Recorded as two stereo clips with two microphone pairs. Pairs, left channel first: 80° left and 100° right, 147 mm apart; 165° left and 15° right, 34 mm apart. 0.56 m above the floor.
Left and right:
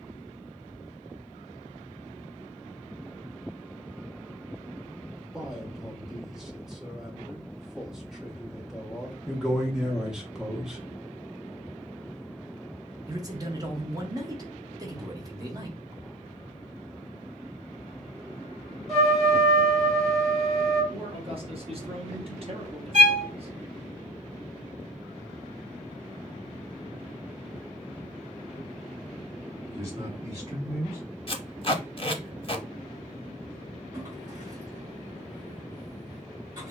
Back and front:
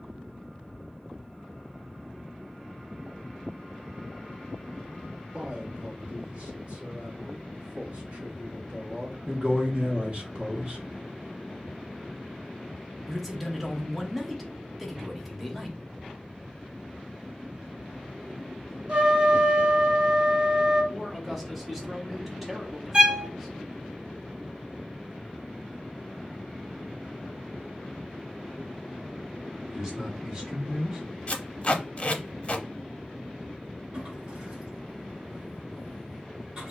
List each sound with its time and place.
5.3 s a man speaking: 10° right, 1.0 m
9.3 s a man speaking: 15° right, 0.7 m
13.1 s a man speaking: 105° right, 0.6 m
18.9 s a trumpet: 10° right, 1.7 m
20.9 s a man speaking: 110° right, 0.9 m
22.9 s a violin: 70° right, 1.0 m
29.7 s a man speaking: 65° right, 0.7 m
31.3 s tape being pulled: 120° left, 0.5 m
33.9 s a toilet flushing: 50° right, 1.5 m